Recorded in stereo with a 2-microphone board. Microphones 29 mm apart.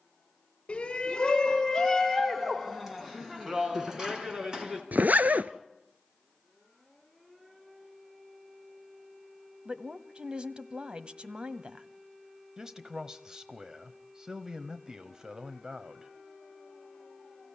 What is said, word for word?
Pronto, spero che l'avete sentito. But Warburton isn't obliged to mind that. Just across the square, Sylvia met the old fellow and bowed.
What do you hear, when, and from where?
0.7 s a shout: 25° left (ahead or behind), 1.9 m; by 4.8 s 35° right (ahead or behind), 3.5 m
4.9 s a zipper: 75° right (ahead or behind), 0.7 m
9.7 s a woman speaking: 40° right (ahead or behind), 1.2 m
12.6 s a man speaking: 25° right (ahead or behind), 1.1 m